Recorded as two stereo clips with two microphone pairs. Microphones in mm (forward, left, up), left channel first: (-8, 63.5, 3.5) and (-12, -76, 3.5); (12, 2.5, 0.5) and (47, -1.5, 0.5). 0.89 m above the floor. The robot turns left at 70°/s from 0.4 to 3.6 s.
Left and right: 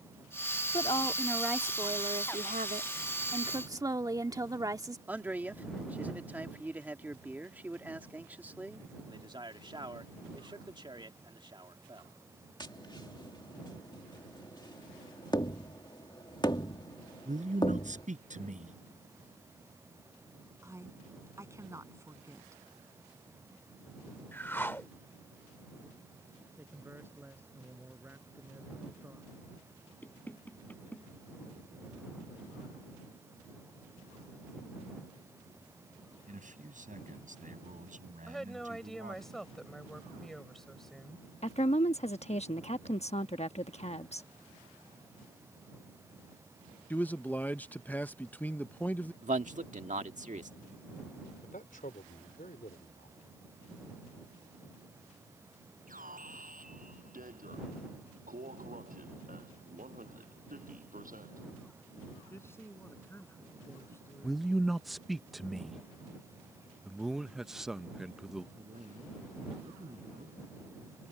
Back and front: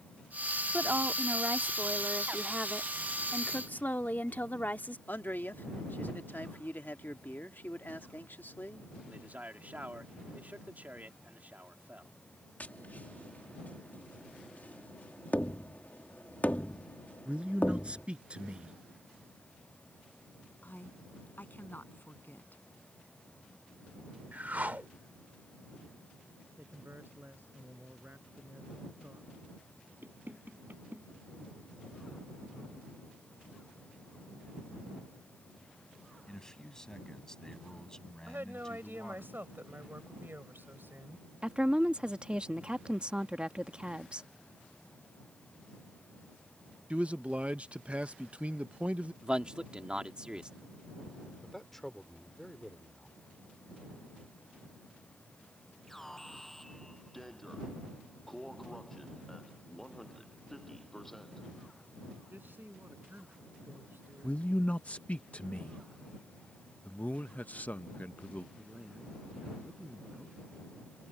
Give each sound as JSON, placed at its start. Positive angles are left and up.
{"t": 0.7, "sound": "a woman speaking", "azimuth_deg": 45}
{"t": 5.1, "sound": "a man speaking", "azimuth_deg": -170}
{"t": 9.1, "sound": "a man speaking", "azimuth_deg": -40}
{"t": 12.6, "sound": "tapping", "azimuth_deg": 145}
{"t": 17.2, "sound": "a man speaking", "azimuth_deg": -65}
{"t": 20.6, "sound": "a woman speaking", "azimuth_deg": -160}
{"t": 24.3, "sound": "a whoosh", "azimuth_deg": 15}
{"t": 26.6, "sound": "a man speaking", "azimuth_deg": -20}
{"t": 30.0, "sound": "knocking", "azimuth_deg": 10}
{"t": 36.3, "sound": "a man speaking", "azimuth_deg": -115}
{"t": 38.3, "sound": "a woman speaking", "azimuth_deg": 0}
{"t": 41.4, "sound": "a woman speaking", "azimuth_deg": 50}
{"t": 46.9, "sound": "a man speaking", "azimuth_deg": 15}
{"t": 49.2, "sound": "a man speaking", "azimuth_deg": -65}
{"t": 51.4, "sound": "a man speaking", "azimuth_deg": 90}
{"t": 55.9, "sound": "an alarm", "azimuth_deg": -105}
{"t": 62.3, "sound": "a man speaking", "azimuth_deg": 15}
{"t": 64.2, "sound": "a man speaking", "azimuth_deg": 180}
{"t": 66.8, "sound": "a man speaking", "azimuth_deg": -175}
{"t": 68.5, "sound": "a man speaking", "azimuth_deg": -70}